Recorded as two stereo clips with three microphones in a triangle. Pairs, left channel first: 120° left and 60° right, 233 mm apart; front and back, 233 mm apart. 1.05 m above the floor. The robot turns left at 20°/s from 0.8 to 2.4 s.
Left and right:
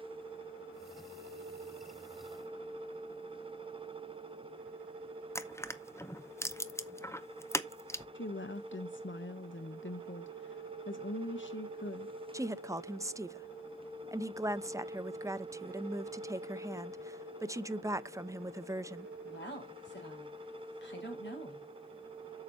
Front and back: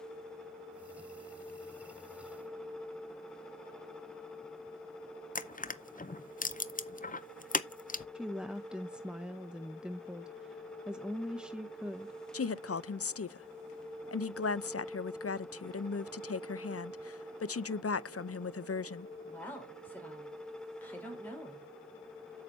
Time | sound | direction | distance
5.3 | crushing | 45° left | 0.6 m
8.2 | a woman speaking | 95° left | 0.6 m
12.3 | a woman speaking | 15° left | 0.5 m
19.2 | a woman speaking | 85° left | 5 m